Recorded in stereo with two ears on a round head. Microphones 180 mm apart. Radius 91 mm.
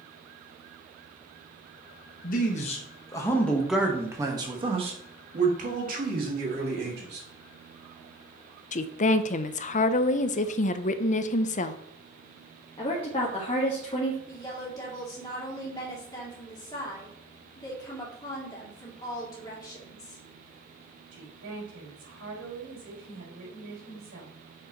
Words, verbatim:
These humble garden plants with us were tall trees in the early ages. She thanked him as heartily as if he had written it himself. I learned about the hardest twenty... The yellow devils not only menace them from the side, they come upon them from all directions. She thanked him as heartily as if he had written it himself.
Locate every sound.
2.2 s a man speaking: 45° left (ahead or behind), 1.2 m; by 7.3 s 50° right (ahead or behind), 2.5 m
8.7 s a woman speaking: 35° left (ahead or behind), 0.5 m
12.8 s a woman speaking: 25° left (ahead or behind), 1.3 m
14.3 s a woman speaking: 20° left (ahead or behind), 2.5 m
21.1 s a woman speaking: 85° right, 4.5 m